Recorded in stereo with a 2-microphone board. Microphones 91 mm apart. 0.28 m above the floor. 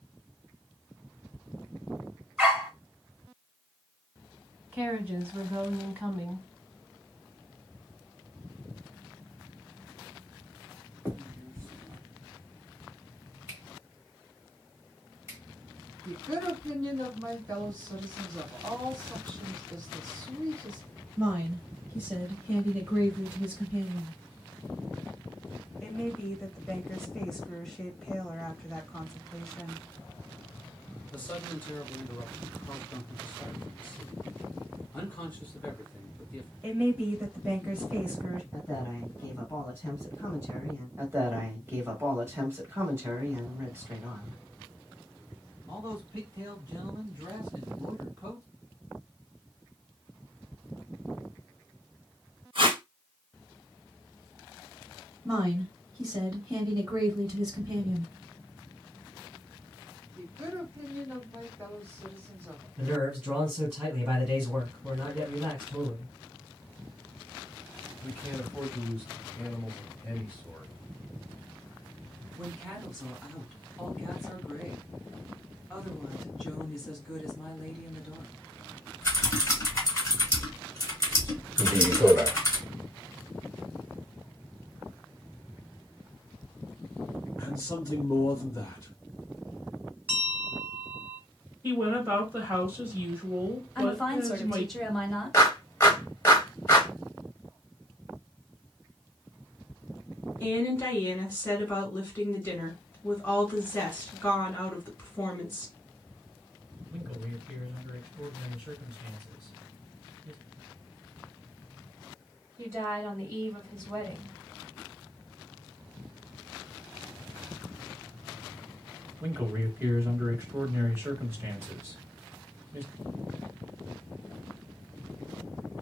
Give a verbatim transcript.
Carriages were going and coming. The good opinion of my fellow citizens of all sections is the sweetest. Mine, he said, handing it gravely to his companion. It may be that the banker's face grew a shade paler after that contemplation. The sudden and terrible interruption caused Duncan to start from his seat, unconscious of everything but the effect. It may be that the banker's face grew. At that I gave up all attempts at commentary, and at that I gave up all attempts at commentary and read straight on. All those pigtailed gentlemen dressed in embroidered coats. Mine, he said, handing it gravely to his companion. The good opinion of my fellow citizens of... The nerves, drawn so tightly by the day's work, were not yet relaxed totally. We can't afford to lose animals of any sort. When cattles are out, all cats are gray. Otherwise, Joan is as good as my lady in the dark. And something more than that. He went about the house as usual. I'm a fine sort of my... teacher, am I not? Anne and Diana set about lifting the dinner, with all the zest gone out of the performance. Winkle reappears under extraordinary circumstances. He died on the eve of his wedding. Winkle reappears under extraordinary circumstances.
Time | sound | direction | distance
2.4 | a dog barking | 15° right (ahead or behind) | 1.0 m
4.7 | a woman speaking | 15° right (ahead or behind) | 1.5 m
11.1 | a finger snap | 25° right (ahead or behind) | 1.3 m
16.1 | a woman speaking | 45° right (ahead or behind) | 1.9 m
21.2 | a woman speaking | 15° right (ahead or behind) | 1.4 m
25.8 | a woman speaking | 5° left (ahead or behind) | 0.9 m
31.1 | a man speaking | 15° left (ahead or behind) | 1.0 m
36.6 | a woman speaking | 15° right (ahead or behind) | 1.2 m
38.5 | a man speaking | 25° left (ahead or behind) | 1.6 m
41.0 | a man speaking | 25° right (ahead or behind) | 1.1 m
45.7 | a man speaking | 20° right (ahead or behind) | 1.4 m
52.5 | tape being pulled | 70° right (ahead or behind) | 1.1 m
55.2 | a woman speaking | 35° right (ahead or behind) | 1.1 m
60.2 | a woman speaking | 25° right (ahead or behind) | 1.2 m
62.8 | a man speaking | 10° right (ahead or behind) | 1.7 m
68.0 | a man speaking | 10° right (ahead or behind) | 1.3 m
72.3 | a woman speaking | centre (ahead or behind) | 1.5 m
79.0 | typing on a keyboard | 30° left (ahead or behind) | 1.1 m
81.6 | a man speaking | 25° right (ahead or behind) | 1.5 m
87.4 | a man speaking | 25° left (ahead or behind) | 1.0 m
90.1 | a bell | 25° right (ahead or behind) | 1.3 m
91.6 | a woman speaking | 20° right (ahead or behind) | 1.4 m
93.8 | a woman speaking | 5° left (ahead or behind) | 1.0 m
95.3 | a clap | 25° left (ahead or behind) | 0.8 m
100.4 | a woman speaking | 20° left (ahead or behind) | 1.3 m
106.9 | a man speaking | 10° right (ahead or behind) | 1.7 m
112.6 | a woman speaking | 30° right (ahead or behind) | 1.7 m
119.2 | a man speaking | 25° right (ahead or behind) | 1.1 m